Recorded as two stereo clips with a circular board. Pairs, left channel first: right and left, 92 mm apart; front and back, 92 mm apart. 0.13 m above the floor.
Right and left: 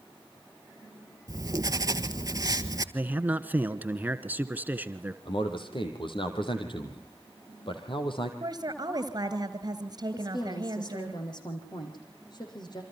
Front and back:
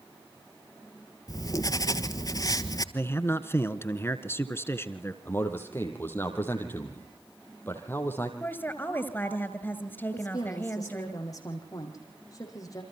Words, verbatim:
They have not failed to inherit the superstition of their... A mode of escape was now presented to me. But how was I... Of course, they're always glad to have the peasants taken off their hands during... on this one point. Shook his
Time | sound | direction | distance
1.3 | writing | 45° left | 1.2 m
2.9 | a man speaking | 35° left | 1.5 m
5.2 | a man speaking | 65° right | 4.5 m
8.4 | a woman speaking | 65° left | 2 m
10.1 | a woman speaking | 50° right | 6.5 m